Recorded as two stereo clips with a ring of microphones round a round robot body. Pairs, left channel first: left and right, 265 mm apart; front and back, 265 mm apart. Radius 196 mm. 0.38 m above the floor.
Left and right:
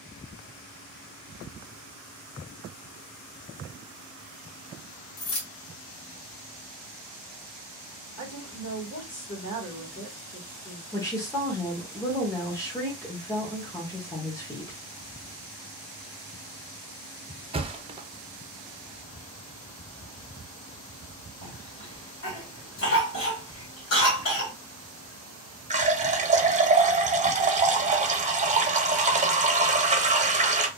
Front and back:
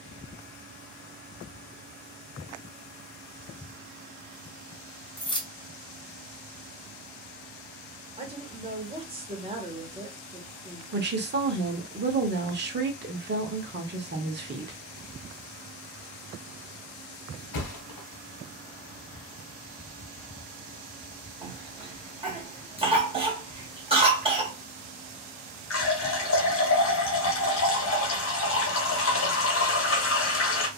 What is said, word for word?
I don't know what's the matter with it. When she saw him, little Nell shrieked and fell unconscious at his feet.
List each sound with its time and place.
5.2 s keys jangling: 70° left, 1.1 m
8.2 s a woman speaking: 115° left, 1.6 m
10.9 s a woman speaking: 165° left, 1.0 m
17.5 s a thud: 15° right, 0.6 m
21.4 s a cough: 115° left, 1.6 m
25.7 s a running tap: 30° right, 0.8 m